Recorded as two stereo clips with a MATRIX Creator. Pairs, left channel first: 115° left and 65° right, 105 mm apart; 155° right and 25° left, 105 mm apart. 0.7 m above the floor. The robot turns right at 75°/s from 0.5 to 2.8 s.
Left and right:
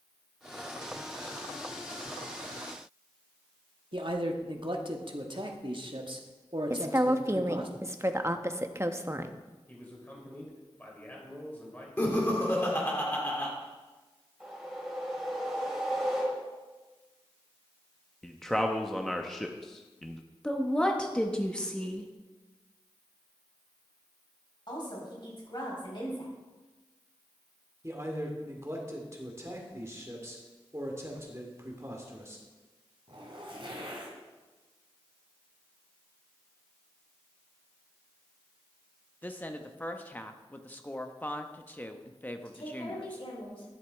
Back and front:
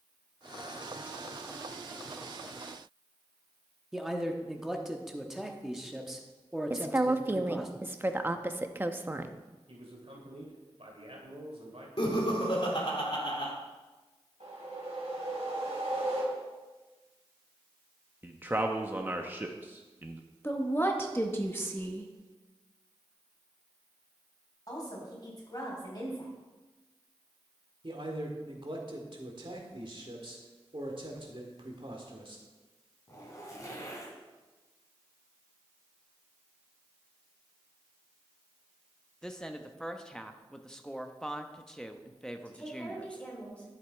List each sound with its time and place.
3.9 s a man speaking: 65° right, 1.0 m
6.7 s a woman speaking: 30° right, 0.6 m
9.7 s a man speaking: 40° left, 2.5 m
12.0 s laughter: straight behind, 2 m
14.4 s a whoosh: 20° left, 3 m
18.2 s a man speaking: 35° left, 0.6 m
20.4 s a woman speaking: straight behind, 1.0 m
24.7 s a woman speaking: 155° left, 3.5 m
27.8 s a man speaking: 5° right, 1.8 m
33.1 s a zipper: 100° right, 2.0 m
39.2 s a woman speaking: 135° left, 0.6 m
42.5 s a woman speaking: 125° left, 3 m